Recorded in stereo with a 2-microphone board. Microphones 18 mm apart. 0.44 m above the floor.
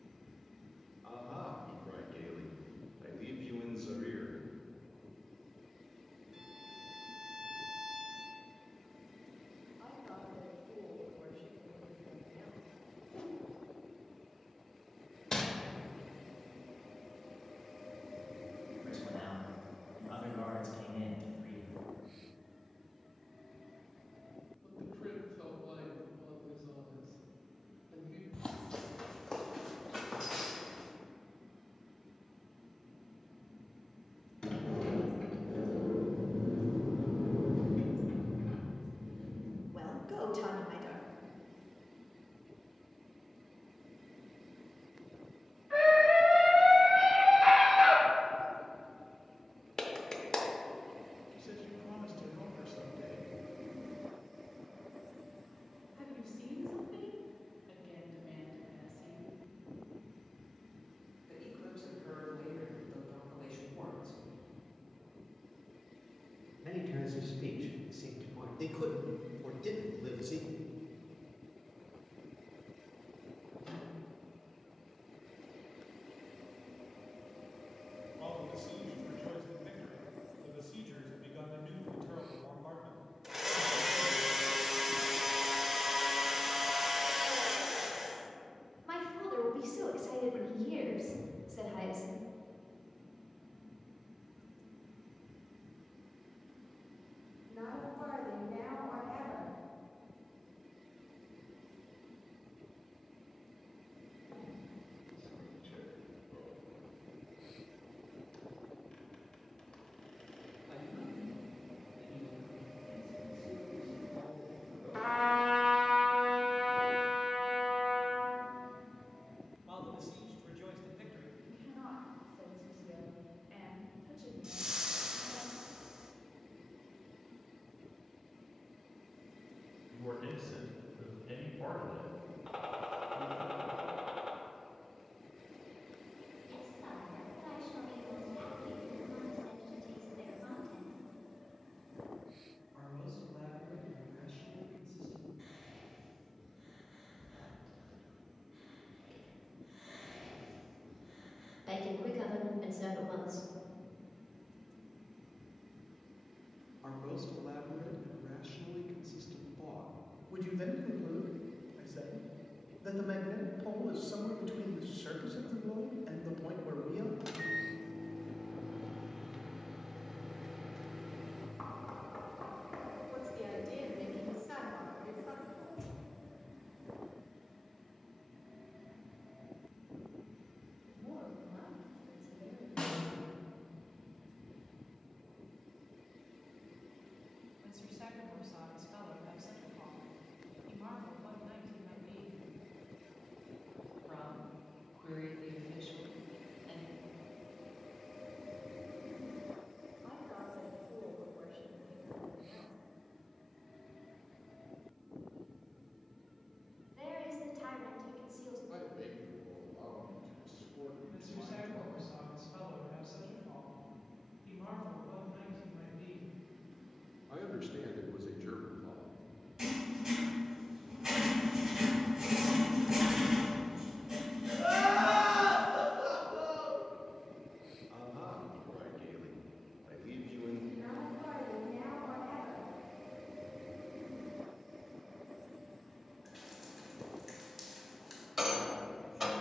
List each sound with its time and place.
1.0 s a man speaking: 20° left (ahead or behind), 1.0 m
6.3 s a violin: 30° right (ahead or behind), 0.7 m
9.8 s a woman speaking: 30° left (ahead or behind), 1.1 m
13.1 s a whoosh: 65° left (ahead or behind), 0.5 m
15.3 s crumpling: 40° left (ahead or behind), 0.7 m
18.8 s a man speaking: 65° left (ahead or behind), 2 m
24.6 s a woman speaking: 50° left (ahead or behind), 1.6 m
28.3 s running footsteps: 60° left (ahead or behind), 0.7 m; by 30.9 s 25° left (ahead or behind), 3 m
34.4 s a sliding door: 60° left (ahead or behind), 1.4 m
39.7 s a woman speaking: 5° left (ahead or behind), 0.9 m
45.7 s a scream: 5° right (ahead or behind), 2 m
49.8 s a clap: 35° left (ahead or behind), 0.7 m
51.3 s a man speaking: 30° left (ahead or behind), 0.9 m
56.0 s a woman speaking: 30° left (ahead or behind), 1.8 m
61.3 s a man speaking: 55° left (ahead or behind), 1.7 m
66.6 s a man speaking: 5° left (ahead or behind), 1.3 m
68.6 s a man speaking: 5° left (ahead or behind), 1.0 m
73.6 s a microwave: 40° left (ahead or behind), 1.4 m
78.2 s a man speaking: 25° left (ahead or behind), 1.4 m
83.2 s a blender: 10° right (ahead or behind), 0.6 m
88.8 s a woman speaking: 10° left (ahead or behind), 1.2 m
91.1 s a cupboard door: 15° left (ahead or behind), 1.2 m
97.5 s a woman speaking: 10° left (ahead or behind), 1.2 m
104.3 s a squeak: 65° left (ahead or behind), 0.8 m
110.7 s a man speaking: 20° left (ahead or behind), 1.3 m
114.9 s a trumpet: 5° right (ahead or behind), 0.7 m
119.7 s a man speaking: 25° right (ahead or behind), 0.8 m
121.4 s a woman speaking: 5° right (ahead or behind), 2 m
124.4 s a whoosh: 40° right (ahead or behind), 0.5 m
129.9 s a man speaking: 5° left (ahead or behind), 1.5 m
132.5 s a gunshot: 30° right (ahead or behind), 0.5 m
136.5 s a woman speaking: 40° left (ahead or behind), 1.7 m
142.7 s a man speaking: 40° left (ahead or behind), 1.9 m
145.4 s whispering: centre (ahead or behind), 1.6 m
151.7 s a woman speaking: centre (ahead or behind), 1.8 m
156.8 s a man speaking: 15° left (ahead or behind), 0.8 m
160.3 s a man speaking: 20° left (ahead or behind), 1.2 m
167.2 s a microwave: 20° right (ahead or behind), 0.5 m
171.6 s knocking: 10° left (ahead or behind), 1.0 m
173.1 s a woman speaking: 15° left (ahead or behind), 1.1 m
175.8 s a thud: 10° left (ahead or behind), 1.4 m
180.9 s a woman speaking: 20° right (ahead or behind), 1.4 m
182.8 s a snare drum: 70° left (ahead or behind), 1.0 m
187.6 s a woman speaking: 30° right (ahead or behind), 0.9 m
194.1 s a woman speaking: 40° left (ahead or behind), 1.4 m
200.0 s a woman speaking: 5° right (ahead or behind), 0.9 m
206.9 s a woman speaking: 5° right (ahead or behind), 1.3 m
208.7 s a man speaking: 20° left (ahead or behind), 0.9 m
211.1 s a woman speaking: 60° left (ahead or behind), 1.9 m
217.3 s a man speaking: centre (ahead or behind), 0.7 m
219.6 s writing: 20° right (ahead or behind), 1.7 m
224.6 s crying: 25° right (ahead or behind), 1.4 m
227.9 s a man speaking: 15° right (ahead or behind), 0.8 m
230.7 s a woman speaking: 5° left (ahead or behind), 2 m
236.2 s dripping: 10° right (ahead or behind), 1.1 m
238.4 s a rattle: 15° right (ahead or behind), 0.7 m